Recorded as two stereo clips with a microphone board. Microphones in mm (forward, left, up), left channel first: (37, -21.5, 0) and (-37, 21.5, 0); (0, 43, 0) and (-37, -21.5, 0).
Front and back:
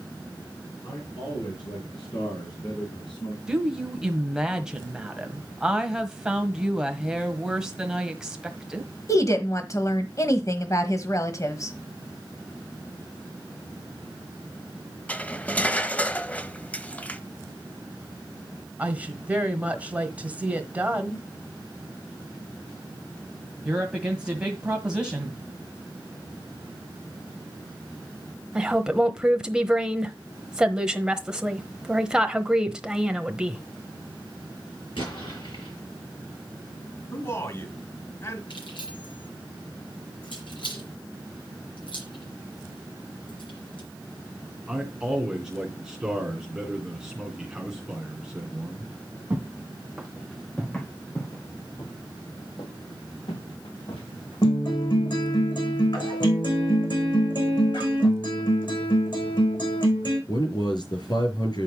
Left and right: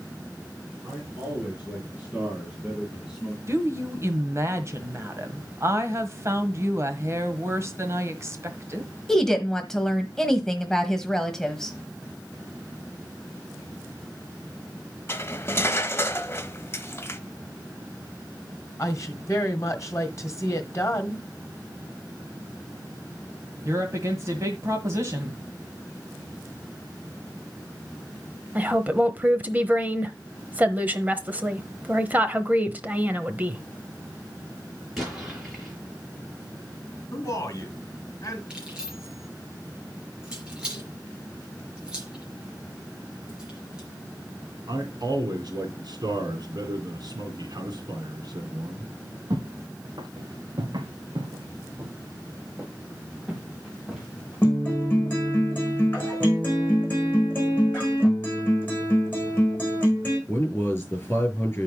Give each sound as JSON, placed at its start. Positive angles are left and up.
{"t": 0.8, "sound": "a man speaking", "azimuth_deg": -60, "distance_m": 4.0}
{"t": 3.5, "sound": "a woman speaking", "azimuth_deg": -130, "distance_m": 1.4}
{"t": 9.1, "sound": "a woman speaking", "azimuth_deg": -20, "distance_m": 1.2}
{"t": 15.1, "sound": "cutlery clinking", "azimuth_deg": 30, "distance_m": 0.7}
{"t": 18.8, "sound": "a woman speaking", "azimuth_deg": 85, "distance_m": 1.5}
{"t": 23.6, "sound": "a woman speaking", "azimuth_deg": -135, "distance_m": 1.6}
{"t": 28.6, "sound": "a woman speaking", "azimuth_deg": -140, "distance_m": 1.0}
{"t": 35.0, "sound": "an explosion", "azimuth_deg": -30, "distance_m": 6.5}
{"t": 37.1, "sound": "a man speaking", "azimuth_deg": 15, "distance_m": 2.5}
{"t": 38.5, "sound": "keys jangling", "azimuth_deg": -40, "distance_m": 3.5}
{"t": 44.7, "sound": "a man speaking", "azimuth_deg": -130, "distance_m": 2.5}
{"t": 49.3, "sound": "footsteps", "azimuth_deg": -135, "distance_m": 2.5}
{"t": 54.4, "sound": "a guitar", "azimuth_deg": -10, "distance_m": 5.0}
{"t": 60.3, "sound": "a man speaking", "azimuth_deg": 0, "distance_m": 6.0}